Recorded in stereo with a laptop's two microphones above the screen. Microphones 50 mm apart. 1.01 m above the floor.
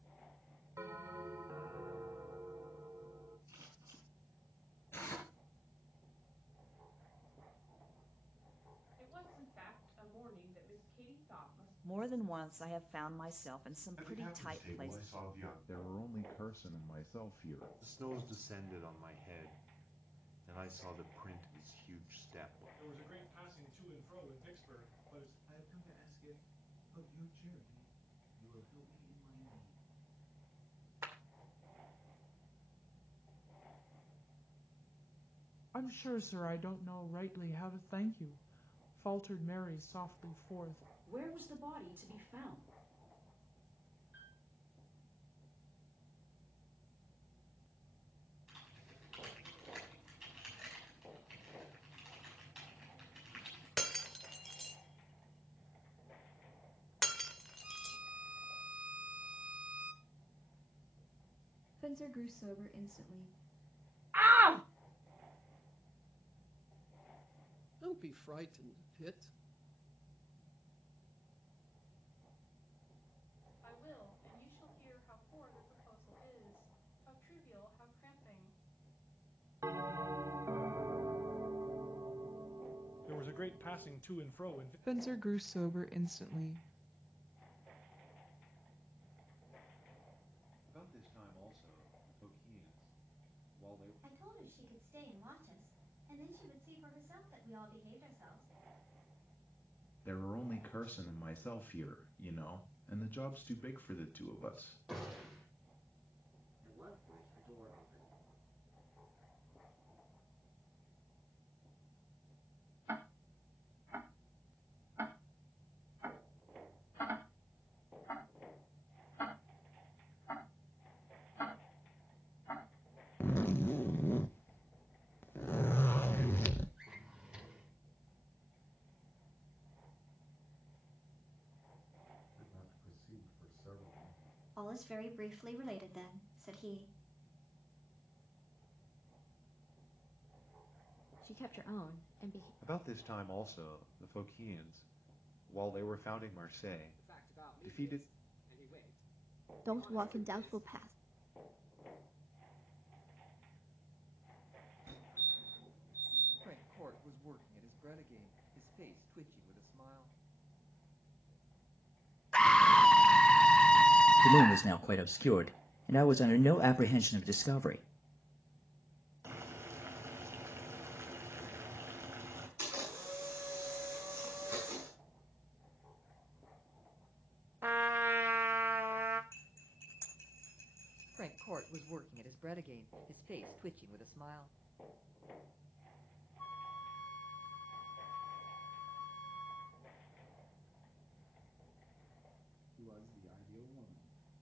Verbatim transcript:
It was, in fact, a morning that Miss Katy thought must... More than once I have found myself in some pretty tight places. I saw Bianca. There were only Carson and myself here. The snows descended on my head, and I saw the print of his huge step. There was a great passing to and fro in Vicksburg, but it's... I have come to ask if, of your charity, you will help me in my need. I'm sure, sir, I don't know rightly how to thank you, faltered Mary softly forth. Where was the body to be found? Spencer grew sober instantly. Ah! Don't be frightened, Pitt. I will, and you shall hear how poor the proposal is, how trivial, how cramping. There was a great passing to and fro in... Spencer grew sober instantly. About this time also, the Phoceans, while they... I told her she could stay and watch us, and then she would see for herself that we all behaved ourselves. There were only Carson and myself here, you know, and the job's too big for the two of us. At one point, a door opened. All is very briefly related, then, said he. She kept her own, and behaved. About this time also, the Phoceans, while they were founding Marseille, defeated... Don't walk in doubtful paths. Frank Court was working at his bread again, his face twitching with a smile. The moon was now quite obscured, and I was under no apprehension of discovery. Frank Court was working at his bread again, his face twitching with a smile.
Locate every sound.
0.8 s a bell: 75° right (ahead or behind), 1.8 m
3.5 s scissors: 75° right (ahead or behind), 5 m
4.9 s tearing paper: 55° left (ahead or behind), 4 m
9.0 s a woman speaking: 15° right (ahead or behind), 5.5 m
11.8 s a woman speaking: 10° right (ahead or behind), 1.3 m
14.0 s a man speaking: 30° right (ahead or behind), 6 m
15.7 s a man speaking: 75° left (ahead or behind), 0.9 m
17.8 s a man speaking: 45° right (ahead or behind), 2.5 m
22.8 s a man speaking: 20° right (ahead or behind), 9 m
25.5 s a man speaking: 35° right (ahead or behind), 9.5 m
31.0 s a clap: 60° right (ahead or behind), 2.5 m
35.7 s a woman speaking: 60° left (ahead or behind), 1.0 m
41.1 s a woman speaking: 40° right (ahead or behind), 3.5 m
44.1 s a piano: 40° right (ahead or behind), 8 m
48.5 s typing on a keyboard: 10° right (ahead or behind), 6.5 m
53.8 s breaking glass: 5° left (ahead or behind), 1.7 m
57.6 s a violin: 25° right (ahead or behind), 1.0 m
61.8 s a woman speaking: 10° left (ahead or behind), 2.5 m
64.1 s a shout: 40° right (ahead or behind), 1.0 m
67.8 s a woman speaking: 10° right (ahead or behind), 1.1 m
73.6 s a woman speaking: 45° left (ahead or behind), 5 m
79.6 s a bell: 70° right (ahead or behind), 0.6 m
83.1 s a man speaking: 40° left (ahead or behind), 1.0 m
84.9 s a woman speaking: 5° right (ahead or behind), 1.2 m
90.7 s a man speaking: 10° right (ahead or behind), 2 m
94.0 s a woman speaking: 50° right (ahead or behind), 6 m
100.0 s a man speaking: 40° left (ahead or behind), 1.4 m
104.9 s a gunshot: 5° right (ahead or behind), 6.5 m
106.6 s a man speaking: 30° right (ahead or behind), 9.5 m
112.9 s ticking: 55° right (ahead or behind), 1.4 m
117.0 s ticking: 55° left (ahead or behind), 5 m
123.2 s a zipper: 45° left (ahead or behind), 0.7 m
126.8 s a drawer: 15° right (ahead or behind), 3.5 m
132.4 s a man speaking: 15° left (ahead or behind), 5 m
134.6 s a woman speaking: 10° right (ahead or behind), 2.5 m
141.2 s a woman speaking: 60° left (ahead or behind), 1.3 m
142.6 s a man speaking: 65° left (ahead or behind), 1.3 m
147.0 s a man speaking: 75° left (ahead or behind), 3.5 m
149.7 s a woman speaking: 55° right (ahead or behind), 0.7 m
154.9 s a fire alarm: 60° right (ahead or behind), 9.5 m
156.4 s a woman speaking: 50° right (ahead or behind), 1.7 m
162.3 s a scream: 15° left (ahead or behind), 0.6 m
164.2 s a man speaking: 70° left (ahead or behind), 1.1 m
169.2 s boiling: 65° right (ahead or behind), 2.5 m
172.6 s a camera shutter: 50° right (ahead or behind), 7 m
177.6 s a trumpet: 45° right (ahead or behind), 1.1 m
179.3 s cutlery clinking: 60° left (ahead or behind), 3.5 m
181.2 s a woman speaking: 30° right (ahead or behind), 0.8 m
186.4 s a flute: 40° left (ahead or behind), 3 m
192.8 s a man speaking: 80° right, 3 m